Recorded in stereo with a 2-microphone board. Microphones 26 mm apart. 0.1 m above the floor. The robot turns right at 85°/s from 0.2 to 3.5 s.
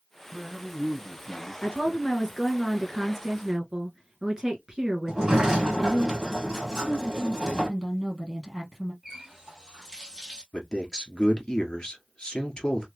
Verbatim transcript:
I told him I was going on to Constantinople and would take Peter with me. I didn't depend on nobody and to act for my... But Dick's good ears soon told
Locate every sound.
0.3 s a man speaking: 5° left (ahead or behind), 1.3 m; by 2.0 s 20° right (ahead or behind), 1.3 m
1.6 s a woman speaking: 25° left (ahead or behind), 1.3 m; by 6.1 s 25° right (ahead or behind), 1.3 m
5.1 s a sliding door: 15° right (ahead or behind), 2.5 m
6.7 s a woman speaking: 10° right (ahead or behind), 3 m
9.0 s a running tap: 15° right (ahead or behind), 1.9 m
10.5 s a man speaking: 30° left (ahead or behind), 1.5 m